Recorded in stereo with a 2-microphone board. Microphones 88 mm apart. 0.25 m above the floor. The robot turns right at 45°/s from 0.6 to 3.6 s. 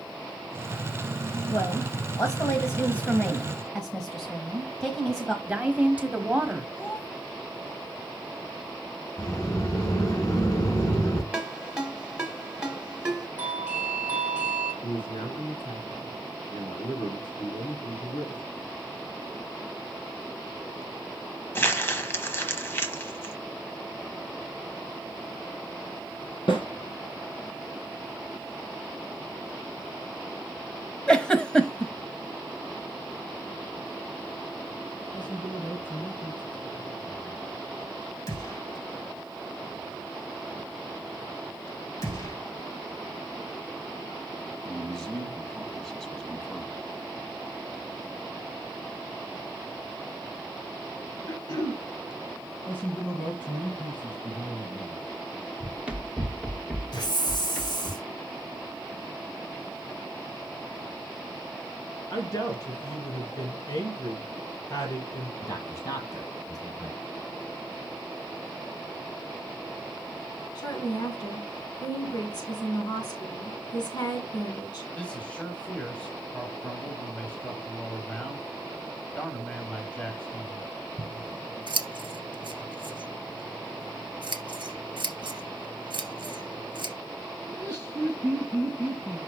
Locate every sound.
1.5 s a woman speaking: 75° left, 1.2 m; by 5.3 s 170° left, 1.2 m
5.5 s a woman speaking: 15° right (ahead or behind), 1.1 m
6.8 s a child speaking: 25° left (ahead or behind), 0.9 m
9.2 s a sliding door: 45° left (ahead or behind), 0.9 m
11.3 s a ringtone: 10° right (ahead or behind), 1.3 m
13.4 s a doorbell: 20° right (ahead or behind), 1.5 m
14.8 s a man speaking: 60° left (ahead or behind), 2.5 m
21.6 s crumpling: 25° left (ahead or behind), 1.0 m
26.5 s a snare drum: 85° left, 3 m
31.1 s a giggle: 10° left (ahead or behind), 0.8 m
35.1 s a man speaking: 65° left (ahead or behind), 3 m
38.3 s a gunshot: 45° left (ahead or behind), 3 m
44.6 s a man speaking: 5° left (ahead or behind), 1.5 m
51.3 s throat clearing: 50° left (ahead or behind), 5 m
52.7 s a man speaking: 20° left (ahead or behind), 1.4 m
55.6 s running footsteps: 20° right (ahead or behind), 1.2 m; by 57.9 s 25° left (ahead or behind), 1.8 m
56.9 s a hiss: 55° left (ahead or behind), 4.5 m
62.1 s a woman speaking: 45° left (ahead or behind), 3.5 m
65.4 s a man speaking: 45° left (ahead or behind), 1.9 m
70.5 s a woman speaking: 55° left (ahead or behind), 3 m
74.9 s a man speaking: 15° left (ahead or behind), 1.6 m
81.0 s scissors: 65° right (ahead or behind), 1.1 m
87.5 s laughter: 25° left (ahead or behind), 1.8 m